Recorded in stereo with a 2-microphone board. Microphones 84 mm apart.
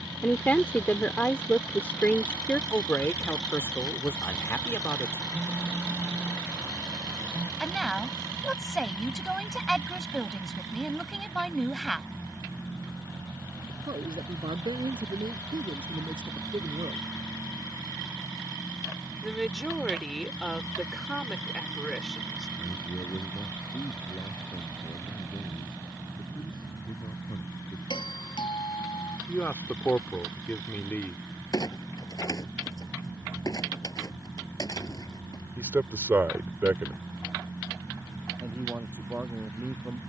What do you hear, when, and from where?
0.2 s a woman speaking: 20° left (ahead or behind)
2.7 s a man speaking: 30° left (ahead or behind)
5.3 s a phone buzzing: 25° left (ahead or behind)
7.6 s a woman speaking: centre (ahead or behind)
13.7 s a man speaking: 75° right (ahead or behind)
19.2 s a woman speaking: 5° left (ahead or behind)
22.6 s a man speaking: 60° left (ahead or behind)
27.9 s a doorbell: 70° left (ahead or behind)
29.3 s a man speaking: 20° left (ahead or behind)
31.5 s a clunk: 45° left (ahead or behind)
35.6 s a man speaking: 25° right (ahead or behind)
38.4 s a man speaking: 20° right (ahead or behind)